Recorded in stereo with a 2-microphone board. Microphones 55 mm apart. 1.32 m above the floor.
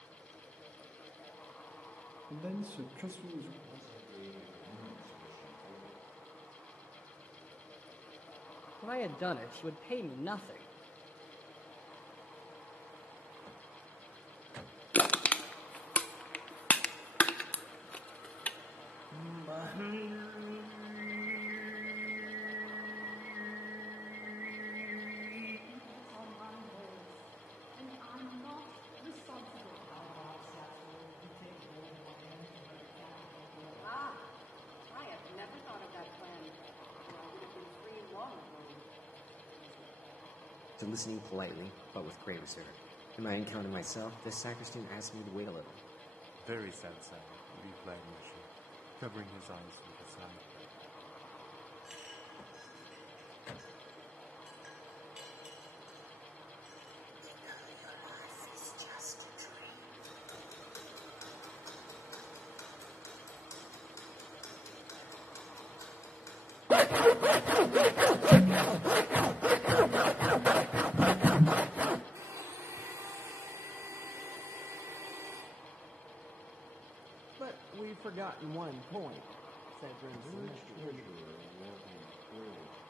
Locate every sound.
2.3 s a man speaking: 15° right (ahead or behind), 1.6 m; by 3.5 s 55° right (ahead or behind), 2.5 m
3.6 s a man speaking: 90° right, 7 m
8.8 s a man speaking: 30° left (ahead or behind), 1.0 m
14.9 s crushing: 25° left (ahead or behind), 0.7 m
19.1 s singing: 45° right (ahead or behind), 1.8 m
25.7 s a woman speaking: 10° right (ahead or behind), 3 m
29.8 s a man speaking: 50° left (ahead or behind), 9.5 m
33.8 s a woman speaking: 40° left (ahead or behind), 3.5 m
40.8 s a man speaking: 65° left (ahead or behind), 1.1 m
46.4 s a man speaking: 50° right (ahead or behind), 0.7 m
51.8 s a clink: 10° right (ahead or behind), 8 m
57.2 s whispering: 75° right (ahead or behind), 1.4 m
60.0 s ticking: 75° left (ahead or behind), 6 m
66.7 s scissors: 30° right (ahead or behind), 0.7 m
72.2 s a blender: 70° right (ahead or behind), 3 m
77.4 s a woman speaking: 60° right (ahead or behind), 0.7 m
80.1 s a man speaking: 10° right (ahead or behind), 1.8 m